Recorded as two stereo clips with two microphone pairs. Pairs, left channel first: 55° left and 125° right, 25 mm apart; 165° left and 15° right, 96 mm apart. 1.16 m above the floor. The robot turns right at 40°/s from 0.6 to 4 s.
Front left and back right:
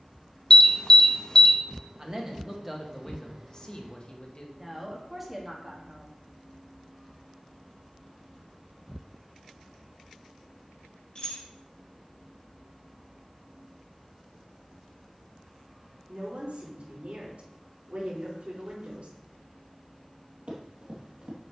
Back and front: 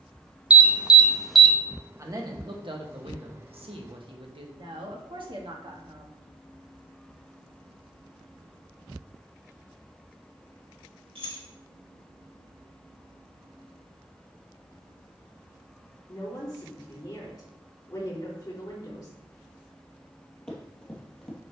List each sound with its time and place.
0.5 s an alarm: 45° left, 0.6 m; by 1.6 s 80° left, 0.6 m
2.0 s a man speaking: 75° right, 1.3 m; by 4.5 s 10° left, 1.3 m
4.6 s a woman speaking: 45° right, 1.7 m
11.2 s keys jangling: straight ahead, 1.9 m
16.1 s a woman speaking: 145° right, 3.5 m
20.5 s running footsteps: 110° right, 2 m